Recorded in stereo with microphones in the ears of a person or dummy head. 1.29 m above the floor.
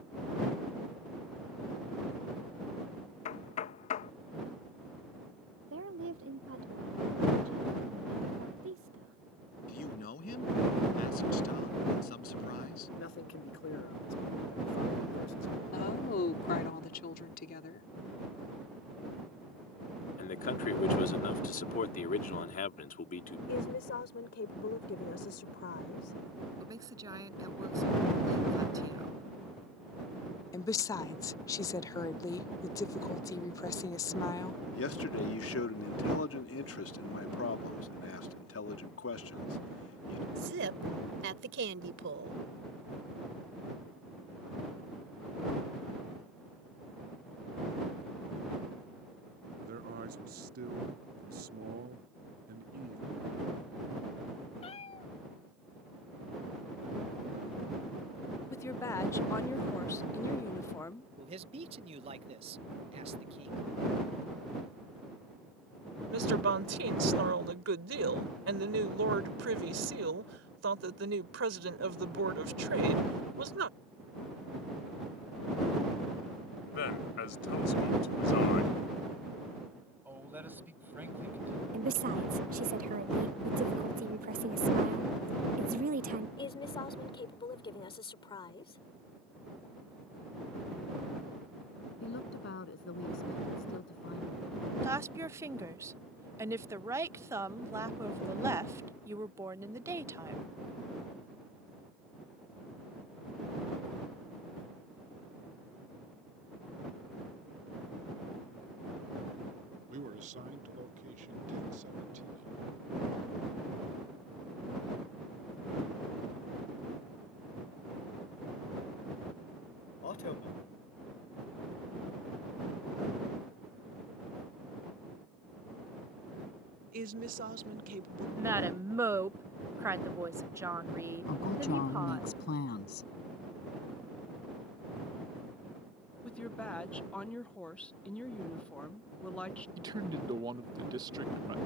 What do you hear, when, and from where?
3.2 s knocking: 45° left (ahead or behind)
5.6 s a woman speaking: 75° right (ahead or behind)
9.7 s a man speaking: 55° left (ahead or behind)
13.0 s a man speaking: 75° left (ahead or behind)
15.7 s a woman speaking: 60° left (ahead or behind)
20.2 s a man speaking: 50° left (ahead or behind)
23.5 s a woman speaking: 65° left (ahead or behind)
26.6 s a woman speaking: 20° right (ahead or behind)
30.5 s a woman speaking: 20° left (ahead or behind)
34.7 s a man speaking: 80° left
40.3 s a woman speaking: 70° right (ahead or behind)
49.6 s a man speaking: 55° right (ahead or behind)
54.6 s a cat meowing: 40° left (ahead or behind)
58.5 s a woman speaking: 20° left (ahead or behind)
61.2 s a man speaking: 35° right (ahead or behind)
66.1 s a woman speaking: 75° right (ahead or behind)
76.7 s a man speaking: 70° left (ahead or behind)
80.0 s a man speaking: 10° right (ahead or behind)
81.7 s a woman speaking: 50° right (ahead or behind)
86.4 s a woman speaking: 30° left (ahead or behind)
92.0 s a woman speaking: 70° left (ahead or behind)
94.8 s a woman speaking: 15° right (ahead or behind)
109.9 s a man speaking: 45° right (ahead or behind)
120.0 s a man speaking: 50° left (ahead or behind)
126.9 s a woman speaking: 50° right (ahead or behind)
128.4 s a woman speaking: 20° right (ahead or behind)
131.3 s a woman speaking: 60° left (ahead or behind)
136.2 s a woman speaking: 10° left (ahead or behind)
139.8 s a man speaking: 25° right (ahead or behind)